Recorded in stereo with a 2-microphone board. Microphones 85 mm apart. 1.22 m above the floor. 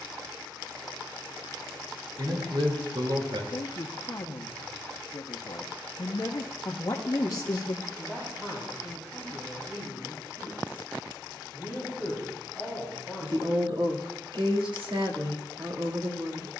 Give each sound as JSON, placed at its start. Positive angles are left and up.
{"t": 2.2, "sound": "a man speaking", "side_deg": -75, "distance_m": 2.5}
{"t": 3.5, "sound": "a man speaking", "side_deg": 65, "distance_m": 0.8}
{"t": 6.7, "sound": "a woman speaking", "side_deg": 45, "distance_m": 1.0}
{"t": 8.0, "sound": "a man speaking", "side_deg": -15, "distance_m": 3.5}
{"t": 13.2, "sound": "a woman speaking", "side_deg": -70, "distance_m": 1.9}